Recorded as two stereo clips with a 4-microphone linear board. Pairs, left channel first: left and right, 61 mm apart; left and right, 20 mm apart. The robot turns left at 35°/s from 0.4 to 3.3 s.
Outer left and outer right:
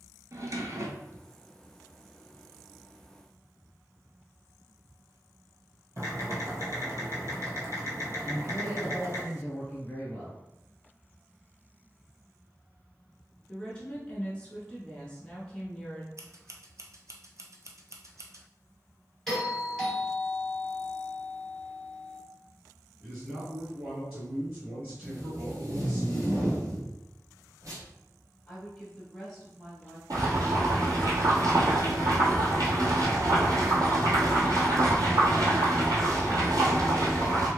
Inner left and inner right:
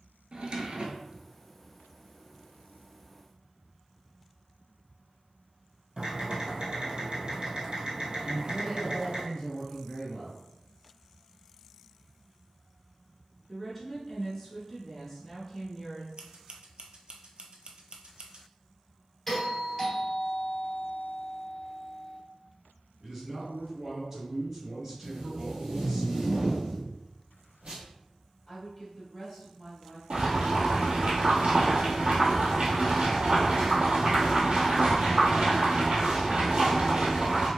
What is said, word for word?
And clearly all things are working very well. The regiment in its swift advance now came nearer. It is not worthwhile to lose one's temper always. I would give the rest of my life.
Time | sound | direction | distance
0.3 | a drawer | 55° right (ahead or behind) | 0.5 m
6.0 | typing on a keyboard | 50° right (ahead or behind) | 1.2 m
8.2 | a man speaking | 30° left (ahead or behind) | 1.8 m
13.5 | a woman speaking | 15° left (ahead or behind) | 1.1 m
16.2 | scissors | 55° right (ahead or behind) | 0.5 m
19.3 | a doorbell | 10° left (ahead or behind) | 1.8 m
23.0 | a man speaking | 25° right (ahead or behind) | 1.7 m
25.0 | tape being pulled | 55° right (ahead or behind) | 1.6 m
28.5 | a woman speaking | centre (ahead or behind) | 1.8 m
30.1 | boiling | 70° right (ahead or behind) | 1.1 m